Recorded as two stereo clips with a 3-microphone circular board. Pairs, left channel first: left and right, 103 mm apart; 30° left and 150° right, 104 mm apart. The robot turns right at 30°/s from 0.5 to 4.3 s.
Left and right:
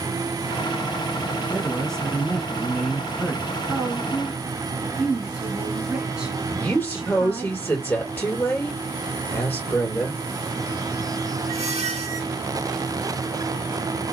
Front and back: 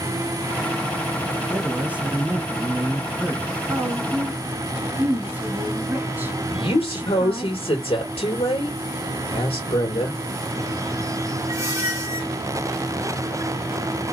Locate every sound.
1.5 s a man speaking: 150° left, 1.1 m; by 3.6 s 150° right, 1.1 m
3.7 s a woman speaking: 170° right, 1.3 m; by 7.5 s 150° right, 1.3 m
6.5 s a woman speaking: 20° left, 2.5 m
11.5 s a squeak: 90° right, 3 m